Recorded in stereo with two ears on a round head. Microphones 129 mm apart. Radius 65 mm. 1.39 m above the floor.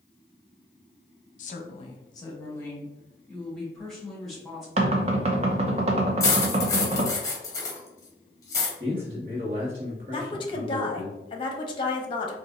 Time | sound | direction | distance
1.4 | a woman speaking | 55° left (ahead or behind) | 0.6 m
4.8 | knocking | 45° right (ahead or behind) | 0.6 m
6.2 | cutlery clinking | 25° left (ahead or behind) | 0.9 m
8.8 | a man speaking | 50° right (ahead or behind) | 1.5 m
10.1 | a woman speaking | 35° left (ahead or behind) | 0.8 m